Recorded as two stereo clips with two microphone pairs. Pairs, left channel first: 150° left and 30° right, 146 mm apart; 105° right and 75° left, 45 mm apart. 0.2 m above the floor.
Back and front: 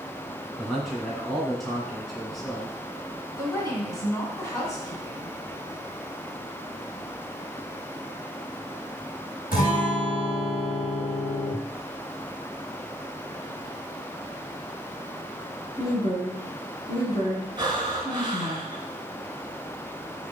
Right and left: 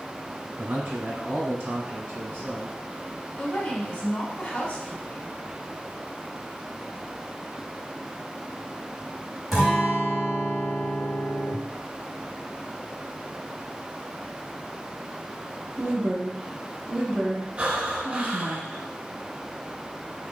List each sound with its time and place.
0.6 s a man speaking: 60° left, 2 m
3.4 s a woman speaking: 155° right, 1.5 m
9.5 s a guitar: 165° left, 3 m
15.8 s a woman speaking: 95° left, 2 m
17.6 s breathing: 20° left, 1.2 m